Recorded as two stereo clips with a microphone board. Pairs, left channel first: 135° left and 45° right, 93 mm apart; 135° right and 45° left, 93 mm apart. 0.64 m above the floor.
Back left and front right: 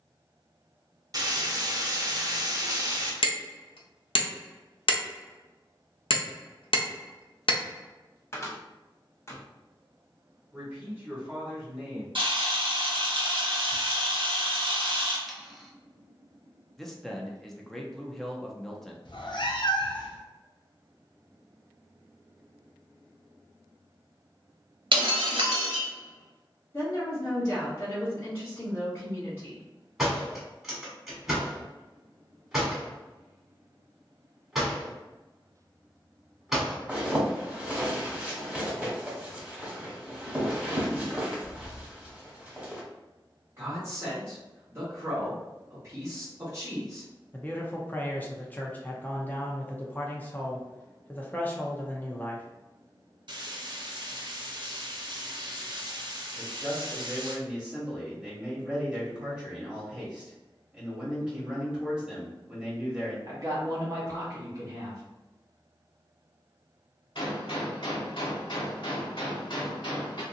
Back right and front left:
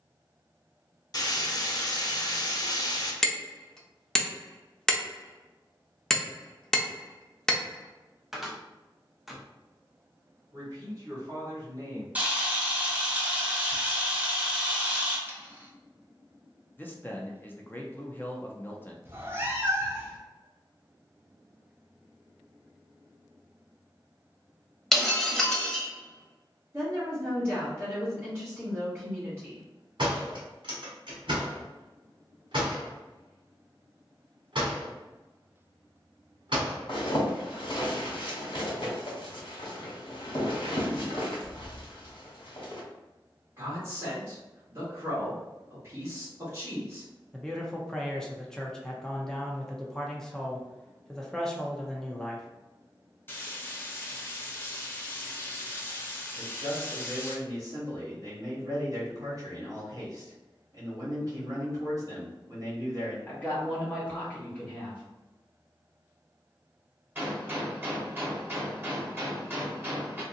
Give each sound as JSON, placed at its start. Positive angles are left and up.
{"t": 1.1, "sound": "frying", "azimuth_deg": -90, "distance_m": 0.6}
{"t": 3.2, "sound": "hammering", "azimuth_deg": 140, "distance_m": 0.6}
{"t": 8.3, "sound": "a cupboard door", "azimuth_deg": 130, "distance_m": 0.7}
{"t": 10.5, "sound": "a man speaking", "azimuth_deg": 15, "distance_m": 1.7}
{"t": 12.2, "sound": "a camera shutter", "azimuth_deg": -30, "distance_m": 0.8}
{"t": 15.3, "sound": "sawing", "azimuth_deg": 45, "distance_m": 0.5}
{"t": 16.8, "sound": "a man speaking", "azimuth_deg": -145, "distance_m": 0.5}
{"t": 19.1, "sound": "a cat meowing", "azimuth_deg": 110, "distance_m": 0.6}
{"t": 24.9, "sound": "breaking glass", "azimuth_deg": -50, "distance_m": 0.8}
{"t": 26.7, "sound": "a woman speaking", "azimuth_deg": 90, "distance_m": 1.4}
{"t": 30.0, "sound": "a door slam", "azimuth_deg": 40, "distance_m": 1.4}
{"t": 36.9, "sound": "a zipper", "azimuth_deg": -125, "distance_m": 1.2}
{"t": 43.6, "sound": "a man speaking", "azimuth_deg": -5, "distance_m": 1.3}
{"t": 47.3, "sound": "a man speaking", "azimuth_deg": 150, "distance_m": 0.6}
{"t": 53.3, "sound": "frying", "azimuth_deg": -70, "distance_m": 0.6}
{"t": 56.4, "sound": "a man speaking", "azimuth_deg": 30, "distance_m": 1.7}
{"t": 63.3, "sound": "a man speaking", "azimuth_deg": -70, "distance_m": 1.6}
{"t": 67.2, "sound": "a gunshot", "azimuth_deg": 115, "distance_m": 1.1}